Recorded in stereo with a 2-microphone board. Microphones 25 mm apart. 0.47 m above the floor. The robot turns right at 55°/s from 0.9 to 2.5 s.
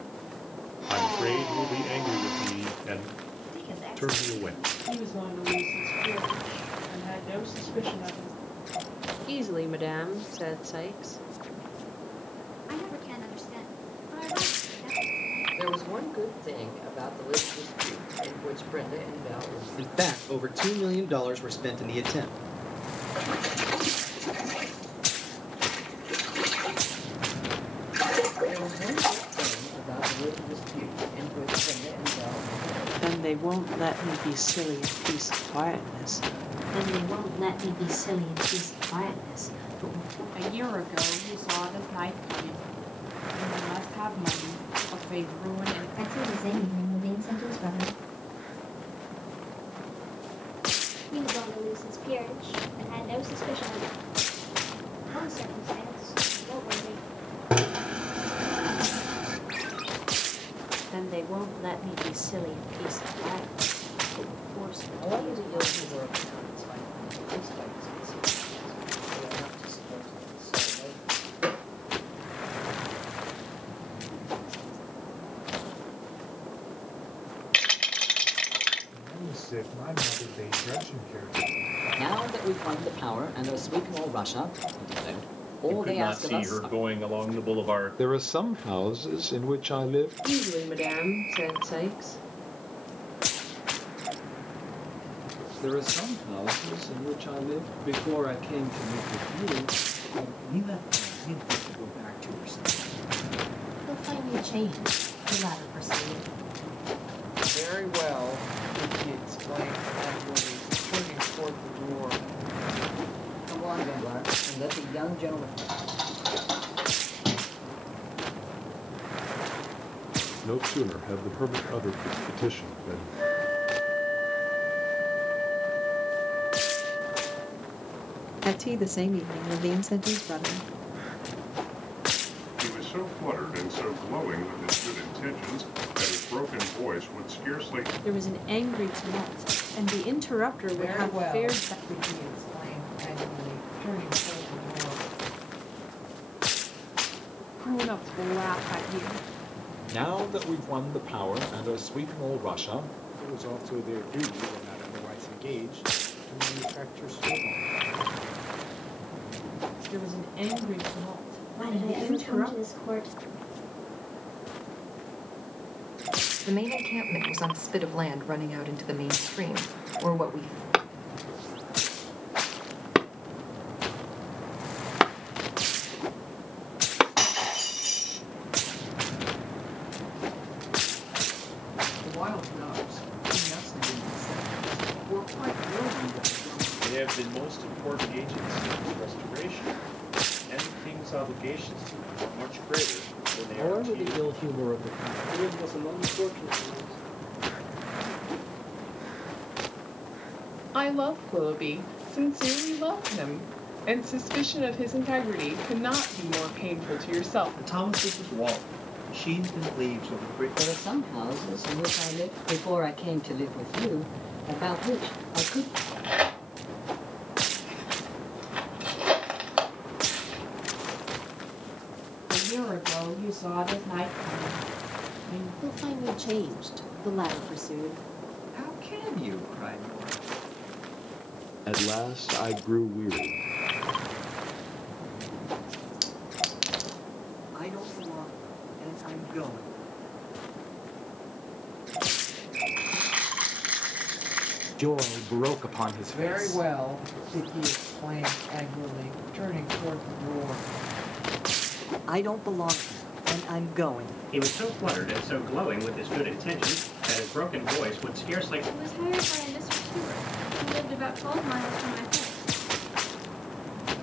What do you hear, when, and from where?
0.9 s a man speaking: 120° left, 1.6 m; by 4.5 s 150° right, 1.6 m
3.5 s a woman speaking: 50° left (ahead or behind), 5.5 m
4.9 s a woman speaking: 50° left (ahead or behind), 3 m
9.3 s a woman speaking: 10° right (ahead or behind), 0.9 m
12.7 s a woman speaking: 5° left (ahead or behind), 5.5 m
15.6 s a woman speaking: 15° left (ahead or behind), 2 m
19.8 s a man speaking: 5° right (ahead or behind), 1.6 m
23.1 s a splash: 10° left (ahead or behind), 7 m
28.5 s a woman speaking: 15° left (ahead or behind), 5.5 m
33.0 s a woman speaking: 15° left (ahead or behind), 0.7 m
36.7 s a woman speaking: 15° left (ahead or behind), 5 m
40.4 s a woman speaking: 55° right (ahead or behind), 3 m
46.0 s a woman speaking: 50° left (ahead or behind), 5 m
51.1 s a woman speaking: 20° left (ahead or behind), 5 m
57.5 s a drill: 50° right (ahead or behind), 1.0 m
59.5 s a ringtone: 15° right (ahead or behind), 3 m
60.9 s a woman speaking: 40° right (ahead or behind), 1.2 m
65.0 s a man speaking: 55° left (ahead or behind), 2.5 m
71.4 s a gunshot: 70° right (ahead or behind), 1.9 m
77.5 s a rattle: 50° left (ahead or behind), 1.1 m
78.9 s a man speaking: 5° left (ahead or behind), 6.5 m
82.0 s a man speaking: 5° right (ahead or behind), 1.4 m
85.7 s a man speaking: 50° right (ahead or behind), 2 m
88.0 s a man speaking: 35° right (ahead or behind), 0.8 m
90.2 s a woman speaking: centre (ahead or behind), 1.6 m
95.6 s a man speaking: 5° right (ahead or behind), 4 m
100.4 s a man speaking: 30° left (ahead or behind), 4.5 m
103.9 s a woman speaking: 35° right (ahead or behind), 3.5 m
107.5 s a woman speaking: 30° right (ahead or behind), 1.5 m
113.5 s a man speaking: 20° left (ahead or behind), 1.2 m
115.6 s a thud: centre (ahead or behind), 3.5 m
120.4 s a man speaking: 15° left (ahead or behind), 0.8 m
123.2 s a flute: 5° left (ahead or behind), 1.7 m
128.4 s a woman speaking: 15° right (ahead or behind), 0.8 m
132.6 s a man speaking: 15° left (ahead or behind), 3.5 m
138.1 s a woman speaking: 25° left (ahead or behind), 1.0 m
140.8 s a woman speaking: 65° left (ahead or behind), 3 m
147.6 s a woman speaking: 20° left (ahead or behind), 0.7 m
149.9 s a man speaking: 40° right (ahead or behind), 1.5 m
153.2 s a man speaking: 20° right (ahead or behind), 1.1 m
159.9 s a woman speaking: 35° right (ahead or behind), 2.5 m
161.6 s a woman speaking: 45° left (ahead or behind), 5 m
166.5 s a woman speaking: 50° right (ahead or behind), 1.7 m
170.7 s a clap: 20° right (ahead or behind), 0.8 m
177.2 s breaking glass: 5° right (ahead or behind), 1.9 m
182.0 s a woman speaking: 5° left (ahead or behind), 4.5 m
186.8 s a man speaking: 15° left (ahead or behind), 7 m
193.6 s a man speaking: centre (ahead or behind), 1.1 m
195.3 s a man speaking: 10° left (ahead or behind), 7 m
200.7 s a woman speaking: 30° right (ahead or behind), 1.9 m
207.6 s a man speaking: 5° left (ahead or behind), 5 m
210.6 s a man speaking: 45° left (ahead or behind), 3.5 m
215.7 s tearing paper: 55° right (ahead or behind), 3 m
222.3 s a woman speaking: 20° right (ahead or behind), 4 m
225.6 s a woman speaking: 25° right (ahead or behind), 0.9 m
228.5 s a woman speaking: 35° right (ahead or behind), 4.5 m
231.7 s a man speaking: 15° left (ahead or behind), 0.7 m
236.0 s a clink: 25° right (ahead or behind), 0.7 m
237.5 s a man speaking: 5° left (ahead or behind), 6 m
242.8 s crumpling: 75° right (ahead or behind), 3.5 m
244.8 s a man speaking: 20° right (ahead or behind), 0.9 m
246.2 s a woman speaking: 40° right (ahead or behind), 2 m
252.1 s a man speaking: 15° right (ahead or behind), 0.7 m
254.3 s a man speaking: 40° left (ahead or behind), 4 m
258.7 s a woman speaking: 20° left (ahead or behind), 6 m